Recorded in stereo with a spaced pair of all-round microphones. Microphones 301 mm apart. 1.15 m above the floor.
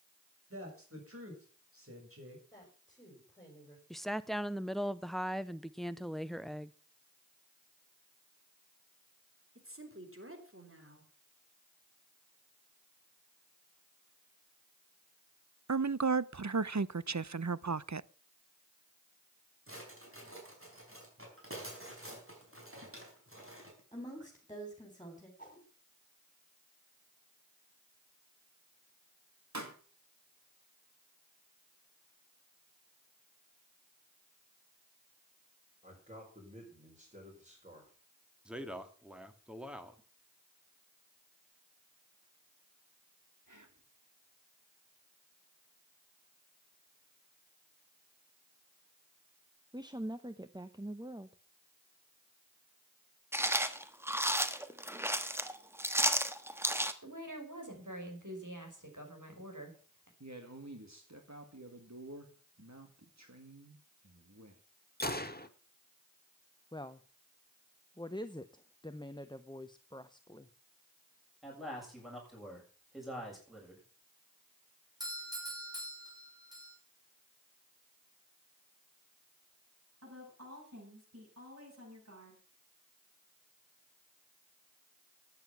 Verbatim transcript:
That's the truth, said Jake. That too plainly refused. She sat down in the middle of the hive and began to lay her egg. It's simply dreadful now. Ermengarde put her handkerchief in her pocket. Amongst those consulted, I've got the mitten instead of the scarf. Zadok laughed aloud. We shall never get back in the world. The waiter wasn't very enthusiastic over my order. He had only to step out the other door, mount the train, and away. Well, what is it? Demanded a voice brusquely. At last he went up to her. His eyes glittered. Above all things, be always on your guard.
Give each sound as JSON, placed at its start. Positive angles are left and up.
{"t": 0.5, "sound": "a woman speaking", "side_deg": -50, "distance_m": 6.5}
{"t": 2.5, "sound": "a woman speaking", "side_deg": 15, "distance_m": 6.0}
{"t": 3.9, "sound": "a woman speaking", "side_deg": 0, "distance_m": 0.6}
{"t": 9.6, "sound": "a woman speaking", "side_deg": -45, "distance_m": 3.5}
{"t": 15.7, "sound": "a woman speaking", "side_deg": -65, "distance_m": 0.6}
{"t": 19.7, "sound": "a drawer", "side_deg": -45, "distance_m": 5.0}
{"t": 23.9, "sound": "a woman speaking", "side_deg": 15, "distance_m": 3.5}
{"t": 25.4, "sound": "a whoosh", "side_deg": 25, "distance_m": 4.5}
{"t": 29.5, "sound": "a pop", "side_deg": -65, "distance_m": 2.5}
{"t": 35.8, "sound": "a man speaking", "side_deg": -25, "distance_m": 5.0}
{"t": 38.5, "sound": "a man speaking", "side_deg": -5, "distance_m": 1.8}
{"t": 43.5, "sound": "whispering", "side_deg": -80, "distance_m": 2.5}
{"t": 49.7, "sound": "a woman speaking", "side_deg": -15, "distance_m": 0.8}
{"t": 53.3, "sound": "chewing", "side_deg": -10, "distance_m": 1.2}
{"t": 57.0, "sound": "a woman speaking", "side_deg": -80, "distance_m": 5.5}
{"t": 60.2, "sound": "a man speaking", "side_deg": -60, "distance_m": 1.9}
{"t": 65.0, "sound": "a gunshot", "side_deg": 30, "distance_m": 1.1}
{"t": 66.7, "sound": "a woman speaking", "side_deg": 15, "distance_m": 0.7}
{"t": 71.4, "sound": "a man speaking", "side_deg": 0, "distance_m": 7.5}
{"t": 75.0, "sound": "a doorbell", "side_deg": -15, "distance_m": 6.5}
{"t": 80.0, "sound": "a woman speaking", "side_deg": -60, "distance_m": 7.0}